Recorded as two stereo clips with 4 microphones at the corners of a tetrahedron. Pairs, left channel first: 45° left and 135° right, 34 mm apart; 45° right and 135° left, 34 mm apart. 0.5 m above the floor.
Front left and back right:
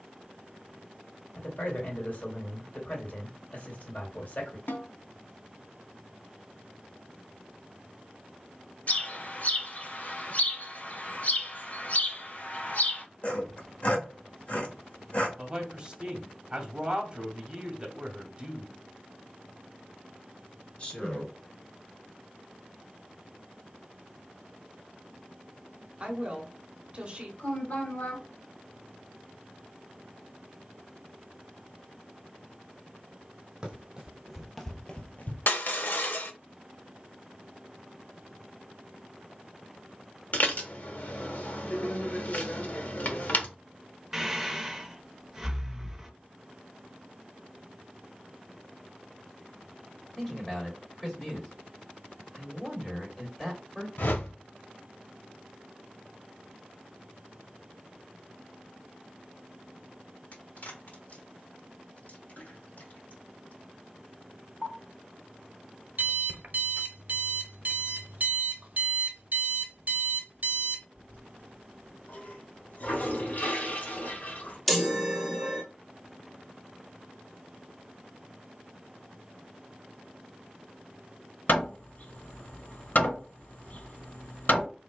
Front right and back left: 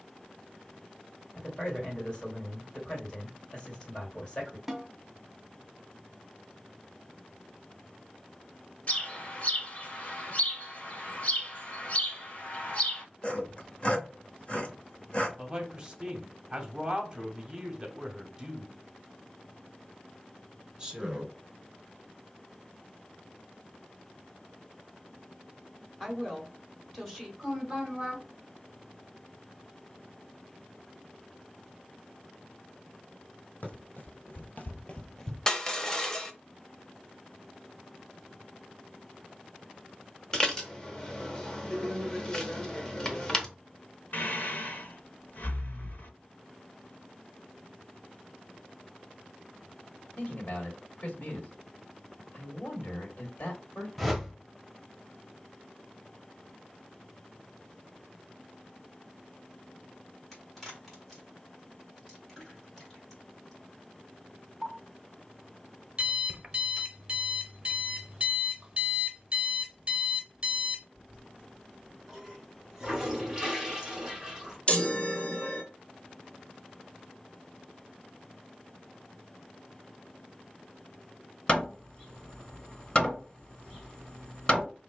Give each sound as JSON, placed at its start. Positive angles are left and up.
{"t": 1.4, "sound": "a man speaking", "azimuth_deg": 25, "distance_m": 2.5}
{"t": 4.7, "sound": "a snare drum", "azimuth_deg": 50, "distance_m": 0.6}
{"t": 8.9, "sound": "a bird", "azimuth_deg": 10, "distance_m": 1.6}
{"t": 13.2, "sound": "sawing", "azimuth_deg": 10, "distance_m": 1.1}
{"t": 15.4, "sound": "a man speaking", "azimuth_deg": -170, "distance_m": 1.1}
{"t": 20.8, "sound": "a man speaking", "azimuth_deg": 75, "distance_m": 1.4}
{"t": 26.0, "sound": "a woman speaking", "azimuth_deg": -130, "distance_m": 1.1}
{"t": 27.4, "sound": "a woman speaking", "azimuth_deg": 65, "distance_m": 1.9}
{"t": 33.6, "sound": "running footsteps", "azimuth_deg": -75, "distance_m": 1.4}
{"t": 35.5, "sound": "crushing", "azimuth_deg": 25, "distance_m": 0.6}
{"t": 40.3, "sound": "dishes clattering", "azimuth_deg": 25, "distance_m": 0.9}
{"t": 44.1, "sound": "breathing", "azimuth_deg": -55, "distance_m": 0.8}
{"t": 50.2, "sound": "a man speaking", "azimuth_deg": -35, "distance_m": 1.3}
{"t": 54.0, "sound": "a whoosh", "azimuth_deg": 45, "distance_m": 0.7}
{"t": 60.3, "sound": "a crack", "azimuth_deg": 40, "distance_m": 2.0}
{"t": 66.0, "sound": "an alarm clock", "azimuth_deg": -165, "distance_m": 0.7}
{"t": 71.0, "sound": "a toilet flushing", "azimuth_deg": 60, "distance_m": 1.9}
{"t": 74.7, "sound": "a chime", "azimuth_deg": -35, "distance_m": 1.4}
{"t": 81.5, "sound": "hammering", "azimuth_deg": 15, "distance_m": 2.5}